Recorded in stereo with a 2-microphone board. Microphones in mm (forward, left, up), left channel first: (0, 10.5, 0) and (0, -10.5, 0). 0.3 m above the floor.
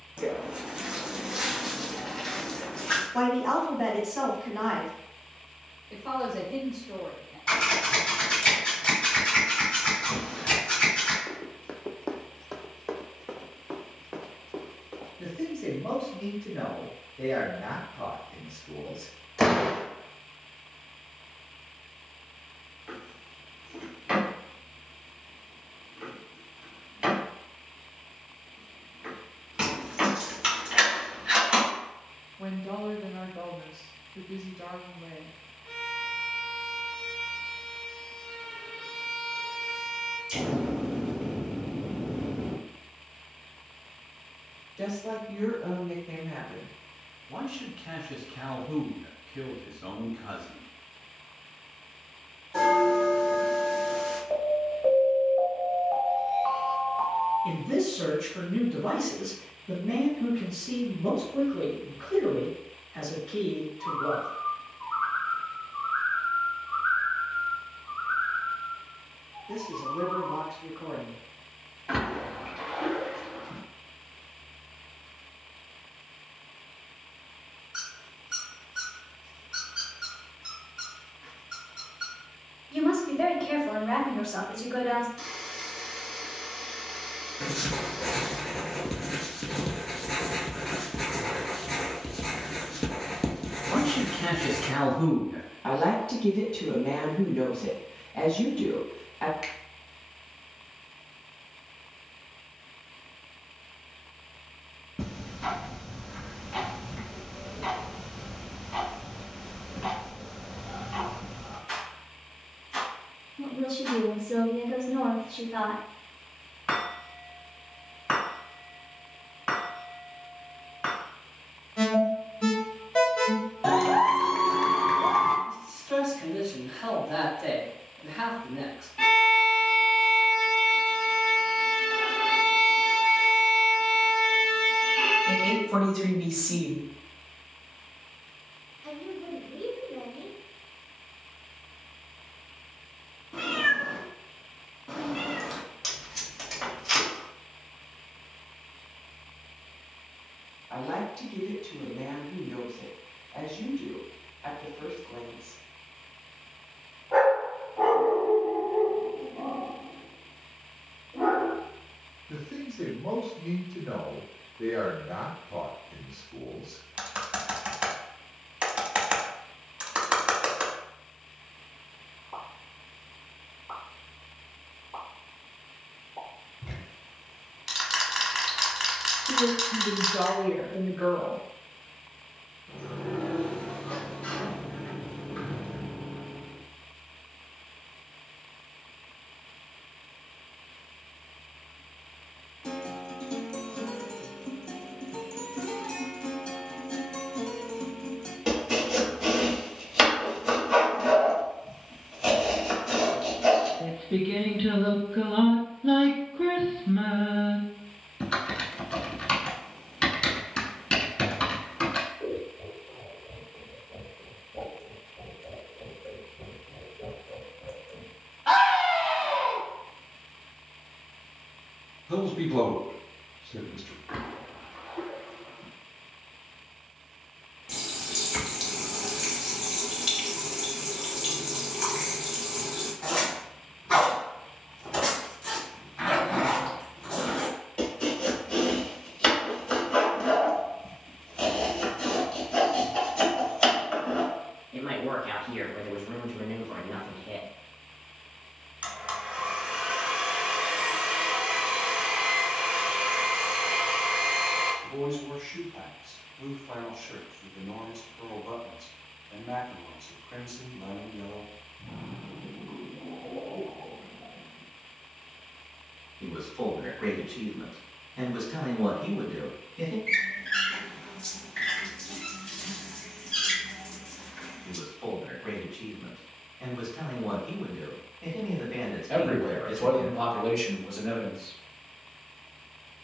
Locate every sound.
0.2 s footsteps: 55° right (ahead or behind), 1.1 m; by 3.0 s 45° left (ahead or behind), 1.0 m
3.1 s a woman speaking: 10° right (ahead or behind), 1.3 m
5.9 s a woman speaking: 15° right (ahead or behind), 1.0 m
7.5 s scissors: 55° left (ahead or behind), 1.4 m
11.3 s running footsteps: 70° left (ahead or behind), 0.7 m; by 15.1 s 40° right (ahead or behind), 1.6 m
15.2 s a man speaking: 35° left (ahead or behind), 1.8 m
19.4 s a door slam: 10° left (ahead or behind), 0.7 m
22.9 s a drawer: 35° right (ahead or behind), 1.7 m
29.6 s keys jangling: 40° right (ahead or behind), 1.3 m
32.4 s a woman speaking: 15° right (ahead or behind), 1.0 m
35.6 s a violin: 40° left (ahead or behind), 0.8 m
40.3 s an explosion: 35° right (ahead or behind), 1.0 m
44.8 s a woman speaking: 20° right (ahead or behind), 1.3 m
47.3 s a man speaking: 40° right (ahead or behind), 1.2 m
52.5 s a bell: 15° left (ahead or behind), 1.3 m
54.3 s an alarm: 10° right (ahead or behind), 0.7 m
57.4 s a man speaking: 20° left (ahead or behind), 1.8 m
63.8 s a bird: 75° left (ahead or behind), 1.0 m
69.5 s a man speaking: 15° right (ahead or behind), 1.3 m
71.9 s a splash: 25° right (ahead or behind), 1.5 m
77.7 s a squeak: 40° right (ahead or behind), 1.3 m
82.7 s a woman speaking: 20° left (ahead or behind), 0.9 m
85.2 s a buzzer: centre (ahead or behind), 1.6 m
87.4 s writing: 10° left (ahead or behind), 0.9 m
93.7 s a man speaking: 5° left (ahead or behind), 1.1 m
95.6 s a woman speaking: 45° left (ahead or behind), 1.2 m
99.4 s a finger snap: 25° right (ahead or behind), 0.9 m
105.0 s ticking: 10° left (ahead or behind), 1.2 m
111.7 s a rattle: 15° left (ahead or behind), 1.4 m
113.4 s a woman speaking: centre (ahead or behind), 1.7 m
116.7 s a chime: 40° left (ahead or behind), 1.9 m
121.8 s an alarm: 40° left (ahead or behind), 0.8 m
123.6 s a clap: 10° left (ahead or behind), 0.7 m
125.5 s a man speaking: 30° right (ahead or behind), 1.5 m
129.0 s a violin: 35° left (ahead or behind), 0.7 m
135.3 s a woman speaking: centre (ahead or behind), 1.5 m
138.8 s a woman speaking: 10° left (ahead or behind), 1.2 m
143.3 s a cat meowing: 15° left (ahead or behind), 0.8 m
145.8 s tape being pulled: centre (ahead or behind), 1.4 m
150.7 s a woman speaking: 35° left (ahead or behind), 1.9 m
157.1 s a dog barking: 15° right (ahead or behind), 0.6 m
162.3 s a man speaking: 15° left (ahead or behind), 0.9 m
167.0 s typing on a keyboard: 60° right (ahead or behind), 0.5 m
172.3 s a pop: 10° right (ahead or behind), 1.4 m
176.6 s ticking: 20° right (ahead or behind), 0.9 m
179.3 s a woman speaking: 20° right (ahead or behind), 0.9 m
182.7 s a sliding door: 80° left, 0.7 m
192.6 s a guitar: 45° left (ahead or behind), 0.5 m
198.5 s chopping: 15° right (ahead or behind), 0.9 m
203.8 s singing: 5° right (ahead or behind), 1.2 m
208.2 s typing on a keyboard: 45° left (ahead or behind), 0.7 m
212.2 s scissors: 15° left (ahead or behind), 0.7 m
218.5 s a scream: 5° right (ahead or behind), 1.7 m
222.1 s a man speaking: 10° left (ahead or behind), 1.0 m
224.1 s a splash: 15° right (ahead or behind), 1.0 m
227.7 s a running tap: 15° right (ahead or behind), 0.9 m
233.0 s a zipper: 40° left (ahead or behind), 1.6 m
237.8 s chopping: 35° left (ahead or behind), 1.0 m
244.7 s a man speaking: 25° right (ahead or behind), 1.8 m
248.8 s a blender: 75° right (ahead or behind), 0.8 m
254.8 s a man speaking: 10° left (ahead or behind), 1.3 m
261.8 s a splash: 20° right (ahead or behind), 2.0 m
266.2 s a man speaking: 20° right (ahead or behind), 1.9 m
270.1 s a squeak: 40° left (ahead or behind), 1.0 m
274.6 s a man speaking: 25° right (ahead or behind), 1.8 m
279.1 s a man speaking: centre (ahead or behind), 1.5 m